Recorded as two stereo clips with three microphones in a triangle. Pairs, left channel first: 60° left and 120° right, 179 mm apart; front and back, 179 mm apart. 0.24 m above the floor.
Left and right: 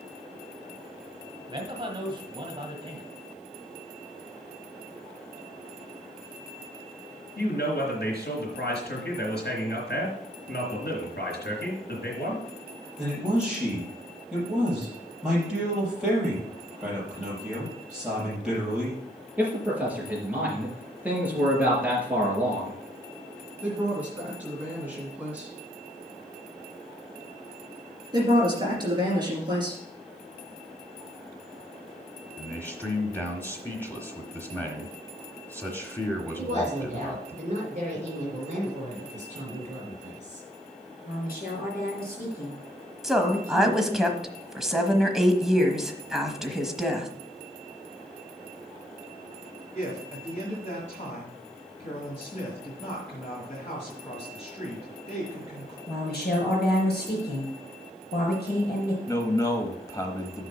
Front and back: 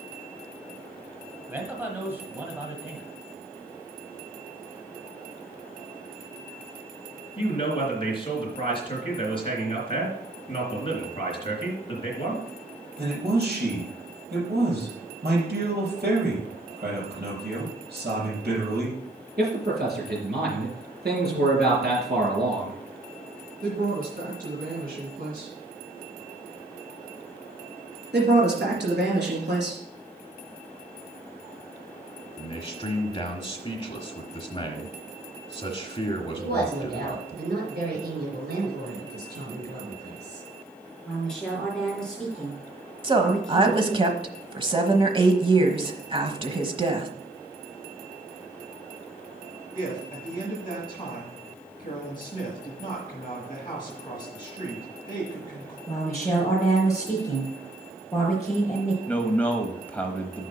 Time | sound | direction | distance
1.5 | a man speaking | 115° right | 1.7 m
7.4 | a man speaking | 60° left | 3.5 m
13.0 | a man speaking | 155° left | 5 m
19.4 | a man speaking | 160° left | 3.5 m
23.6 | a woman speaking | 160° left | 2.5 m
28.1 | a woman speaking | 175° left | 3 m
32.4 | a man speaking | 5° right | 1.1 m
36.4 | a woman speaking | 165° right | 4 m
41.0 | a woman speaking | 85° left | 4 m
43.0 | a woman speaking | 155° left | 1.0 m
49.8 | a man speaking | 50° left | 2 m
55.9 | a woman speaking | 80° left | 4 m
59.1 | a man speaking | 65° left | 0.9 m